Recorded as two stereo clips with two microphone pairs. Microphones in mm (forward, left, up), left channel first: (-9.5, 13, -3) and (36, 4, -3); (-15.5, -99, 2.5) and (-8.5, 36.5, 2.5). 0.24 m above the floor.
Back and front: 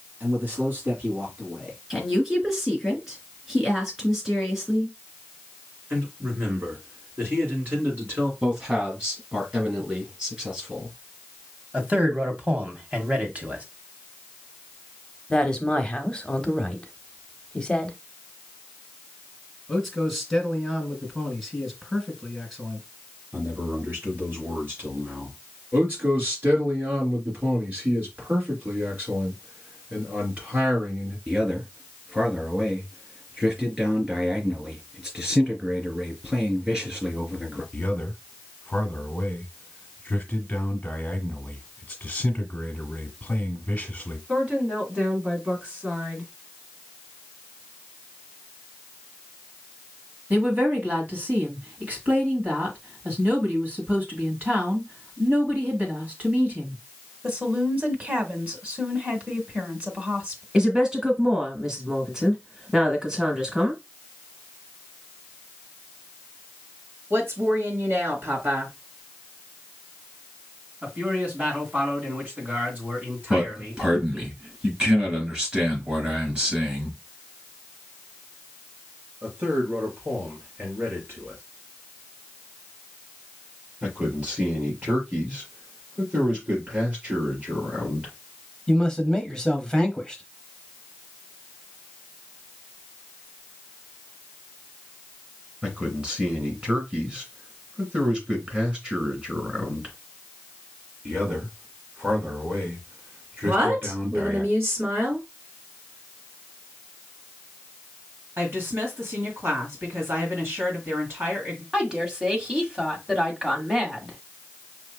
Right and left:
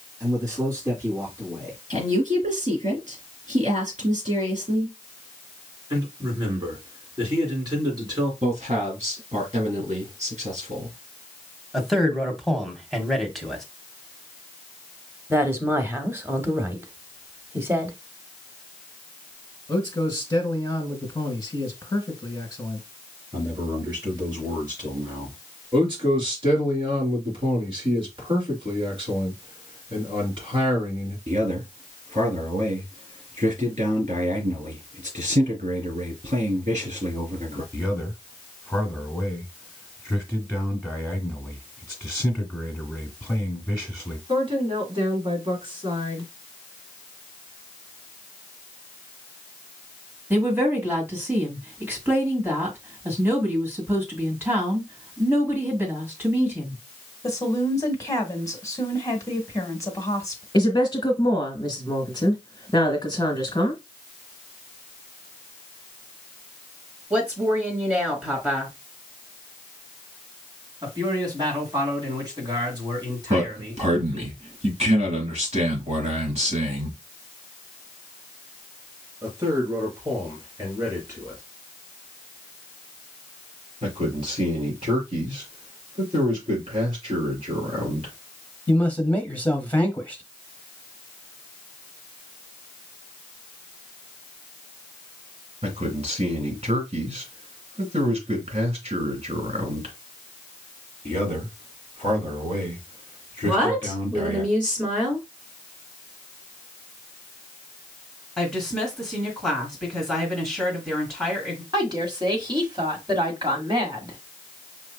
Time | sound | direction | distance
0.2 | a man speaking | 30° left | 2.5 m
1.9 | a woman speaking | 70° left | 2.5 m
5.9 | a man speaking | 30° left | 3.5 m
8.4 | a man speaking | 60° left | 3 m
11.7 | a man speaking | 5° right | 1.1 m
15.3 | a woman speaking | 125° left | 1.0 m
19.7 | a man speaking | 90° right | 1.6 m
23.3 | a man speaking | 30° left | 3.5 m
25.7 | a man speaking | 40° left | 3 m
31.3 | a man speaking | 65° left | 3 m
37.7 | a man speaking | 165° right | 1.3 m
44.3 | a woman speaking | 45° left | 2 m
50.3 | a woman speaking | 15° left | 2 m
57.2 | a woman speaking | 40° right | 1.5 m
60.5 | a woman speaking | 70° right | 1.6 m
67.1 | a woman speaking | 10° left | 2.5 m
70.8 | a man speaking | 35° left | 2.5 m
73.3 | a man speaking | 55° left | 3.5 m
79.2 | a man speaking | 20° left | 3 m
83.8 | a man speaking | 40° left | 4 m
88.7 | a man speaking | 135° right | 1.0 m
95.6 | a man speaking | 55° left | 2.5 m
101.0 | a man speaking | 40° left | 3.5 m
103.4 | a woman speaking | 10° left | 2.5 m
108.4 | a woman speaking | 5° left | 2.5 m
111.7 | a woman speaking | 55° left | 1.6 m